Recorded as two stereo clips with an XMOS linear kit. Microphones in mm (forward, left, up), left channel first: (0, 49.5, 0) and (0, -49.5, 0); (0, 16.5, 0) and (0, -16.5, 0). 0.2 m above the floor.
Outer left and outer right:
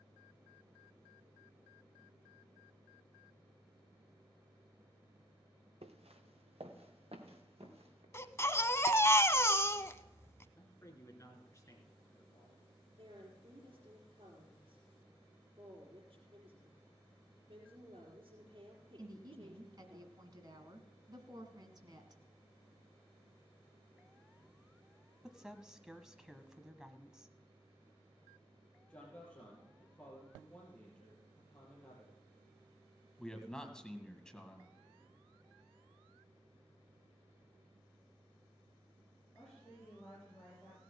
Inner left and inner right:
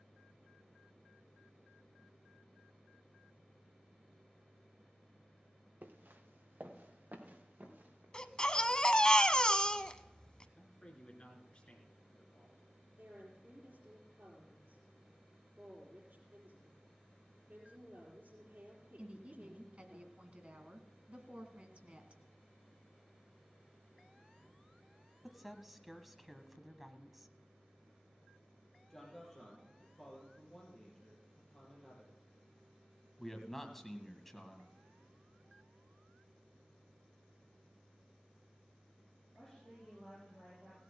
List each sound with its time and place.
5.8 s footsteps: 85° right, 1.8 m; by 8.0 s 75° right (ahead or behind), 4.5 m
8.1 s a baby crying: 30° left (ahead or behind), 0.7 m
10.6 s a man speaking: 30° left (ahead or behind), 3 m
13.0 s a woman speaking: 60° right (ahead or behind), 4.5 m
19.0 s a woman speaking: 40° right (ahead or behind), 1.8 m
25.2 s a woman speaking: 5° right (ahead or behind), 1.0 m
28.9 s a man speaking: 10° left (ahead or behind), 4.5 m
33.2 s a man speaking: 5° left (ahead or behind), 1.5 m
39.3 s a woman speaking: 5° left (ahead or behind), 6.5 m